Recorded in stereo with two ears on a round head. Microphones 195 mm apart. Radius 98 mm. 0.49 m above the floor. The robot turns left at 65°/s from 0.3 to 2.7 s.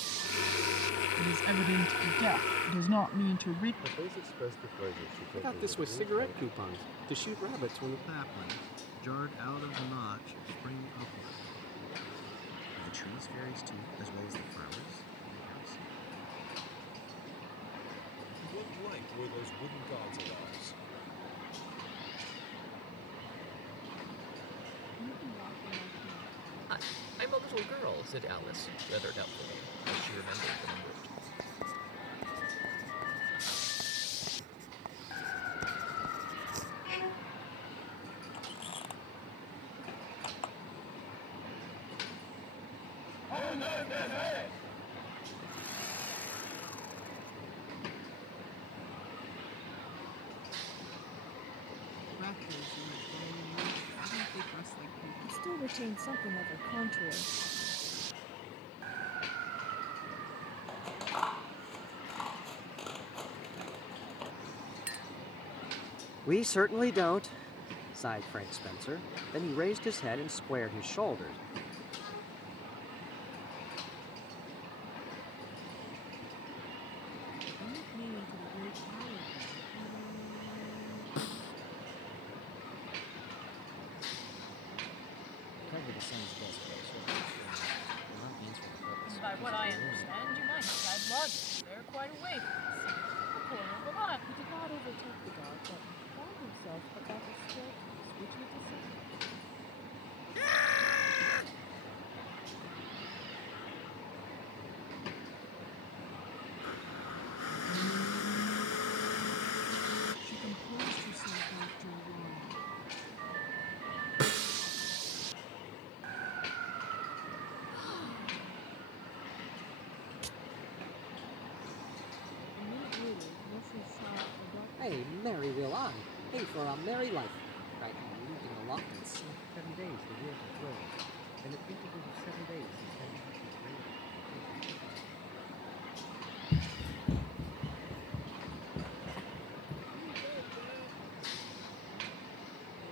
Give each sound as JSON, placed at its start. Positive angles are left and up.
{"t": 1.2, "sound": "a woman speaking", "azimuth_deg": -90}
{"t": 3.8, "sound": "a man speaking", "side_deg": -15}
{"t": 5.3, "sound": "a man speaking", "side_deg": -25}
{"t": 8.1, "sound": "a man speaking", "side_deg": 65}
{"t": 12.8, "sound": "a man speaking", "side_deg": 50}
{"t": 18.4, "sound": "a man speaking", "side_deg": 40}
{"t": 25.0, "sound": "a woman speaking", "side_deg": 0}
{"t": 26.7, "sound": "a man speaking", "side_deg": -55}
{"t": 31.2, "sound": "writing", "side_deg": -35}
{"t": 36.9, "sound": "a violin", "side_deg": 85}
{"t": 38.3, "sound": "a squeak", "side_deg": 25}
{"t": 43.3, "sound": "a shout", "side_deg": 5}
{"t": 45.5, "sound": "sawing", "side_deg": 10}
{"t": 52.2, "sound": "a woman speaking", "side_deg": 40}
{"t": 55.2, "sound": "a woman speaking", "side_deg": 0}
{"t": 60.7, "sound": "scissors", "side_deg": 0}
{"t": 64.9, "sound": "a clink", "side_deg": -5}
{"t": 66.3, "sound": "a man speaking", "side_deg": 5}
{"t": 72.0, "sound": "a violin", "side_deg": 65}
{"t": 77.6, "sound": "a woman speaking", "side_deg": 10}
{"t": 79.7, "sound": "a phone buzzing", "side_deg": 65}
{"t": 81.2, "sound": "a snare drum", "side_deg": 60}
{"t": 85.7, "sound": "a man speaking", "side_deg": 45}
{"t": 89.1, "sound": "a woman speaking", "side_deg": 5}
{"t": 94.3, "sound": "a woman speaking", "side_deg": 10}
{"t": 100.3, "sound": "a scream", "side_deg": 70}
{"t": 106.6, "sound": "a blender", "side_deg": 80}
{"t": 110.2, "sound": "a woman speaking", "side_deg": 45}
{"t": 114.2, "sound": "a snare drum", "side_deg": -55}
{"t": 117.6, "sound": "a gasp", "side_deg": 80}
{"t": 120.2, "sound": "tapping", "side_deg": -30}
{"t": 122.6, "sound": "a woman speaking", "side_deg": 65}
{"t": 124.8, "sound": "a man speaking", "side_deg": -25}
{"t": 129.6, "sound": "a man speaking", "side_deg": -5}
{"t": 136.5, "sound": "running footsteps", "side_deg": 35}
{"t": 139.9, "sound": "a child speaking", "side_deg": -50}